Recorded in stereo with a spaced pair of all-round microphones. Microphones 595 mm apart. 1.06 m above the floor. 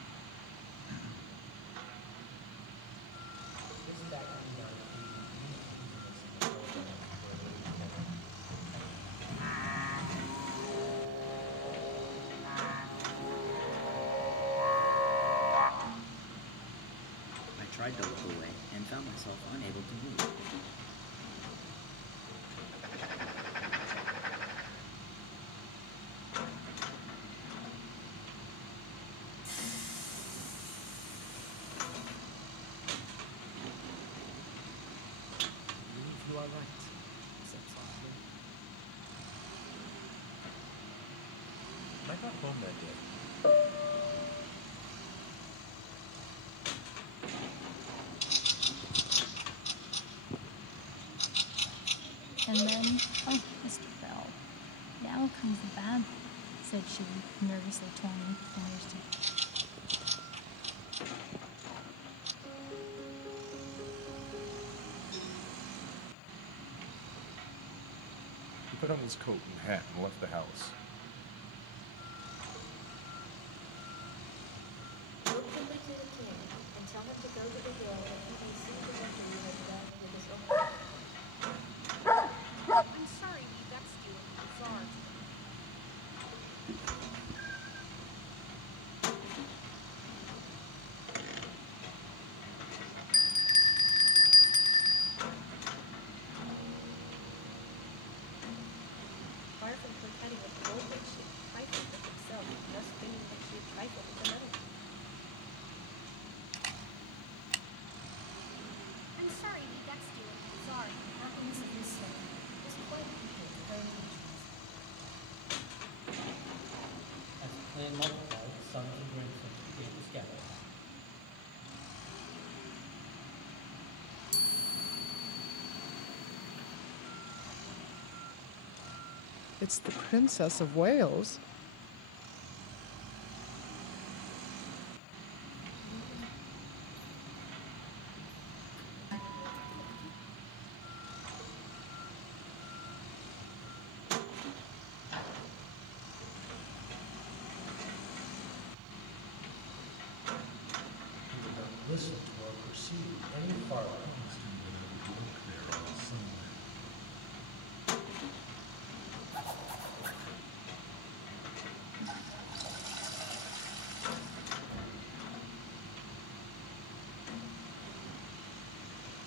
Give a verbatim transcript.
I tried to look away and found myself unable to move. Who I liked, except softly. I got home that day. And then, oh, Mister Bell, now comes the bad, said she, nervously twirling fingers to He put on his coat and hat and left the house. Go quickly to the king and tell him to go to the hill that he may see the wonder you have done with his own hand. I'm sorry we vexed you in the bazaar. Far from coquetting with the gold that she trifled with himself, thus thinking that she had trifled with another. I'm sorry we vexed you in the bazaar. Happiness of this sort is quite equal to her intentions. As the clan multiplied, sons and grandsons began to scatter. It's the Princess of Wales. Listen to or proceed any farther.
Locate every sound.
0.9 s throat clearing: 25° right (ahead or behind), 7 m
3.9 s a man speaking: 60° right (ahead or behind), 4.5 m
6.9 s typing on a keyboard: 10° right (ahead or behind), 8.5 m
9.3 s singing: 80° left, 4.5 m
17.6 s a man speaking: 20° left (ahead or behind), 1.8 m
22.7 s writing: 45° left (ahead or behind), 7.5 m
29.4 s a hiss: 50° left (ahead or behind), 7.5 m
35.8 s a man speaking: 75° right (ahead or behind), 0.9 m
42.0 s a man speaking: 65° left (ahead or behind), 1.0 m
43.4 s a piano: 20° left (ahead or behind), 0.8 m
48.2 s a bird: 10° left (ahead or behind), 2.0 m
52.5 s a woman speaking: 40° left (ahead or behind), 0.9 m
59.1 s a bird: 10° right (ahead or behind), 0.8 m
62.4 s a piano: 5° right (ahead or behind), 2.5 m
65.1 s a cowbell: 15° left (ahead or behind), 8.5 m
68.7 s a man speaking: 50° right (ahead or behind), 0.9 m
75.3 s a woman speaking: 65° right (ahead or behind), 3.5 m
80.5 s a dog barking: 5° left (ahead or behind), 0.6 m
82.9 s a woman speaking: 75° left (ahead or behind), 1.1 m
86.7 s a cat meowing: 20° right (ahead or behind), 0.9 m
91.1 s a squeak: 20° right (ahead or behind), 1.9 m
93.1 s a bell: 30° left (ahead or behind), 0.6 m
96.4 s a guitar: 45° right (ahead or behind), 7 m
99.6 s a woman speaking: 70° left (ahead or behind), 2 m
106.5 s a camera shutter: 40° right (ahead or behind), 0.6 m
109.2 s a woman speaking: 55° right (ahead or behind), 2.5 m
111.1 s a woman speaking: 70° right (ahead or behind), 8 m
117.4 s a man speaking: 10° right (ahead or behind), 8 m
124.3 s a chime: 80° right, 3 m
129.6 s a woman speaking: 70° left (ahead or behind), 0.6 m
135.5 s a child speaking: 25° left (ahead or behind), 0.5 m
139.1 s a guitar: 35° right (ahead or behind), 5 m
145.1 s a microwave: 35° right (ahead or behind), 6.5 m
151.3 s a man speaking: 75° right (ahead or behind), 7 m
154.0 s a man speaking: 20° right (ahead or behind), 6 m
159.3 s a zipper: 40° right (ahead or behind), 6.5 m
162.0 s a toilet flushing: 55° right (ahead or behind), 2.5 m
164.7 s a gunshot: 90° right, 5.5 m